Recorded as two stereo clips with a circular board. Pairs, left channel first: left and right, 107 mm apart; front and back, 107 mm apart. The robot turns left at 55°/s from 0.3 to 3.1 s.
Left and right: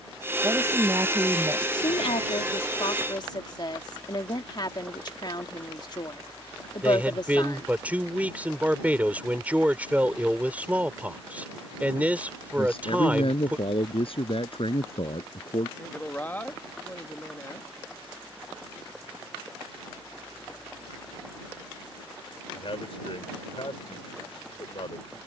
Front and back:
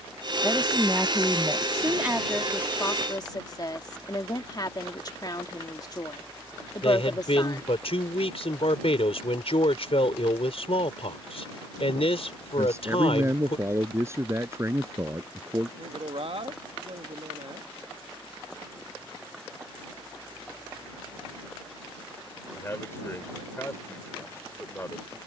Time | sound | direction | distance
0.4 | a woman speaking | 60° right | ?
1.7 | a woman speaking | 125° left | ?
6.8 | a man speaking | 15° right | ?
12.6 | a man speaking | 115° left | ?
15.8 | a woman speaking | 160° left | ?
22.5 | a man speaking | 65° left | ?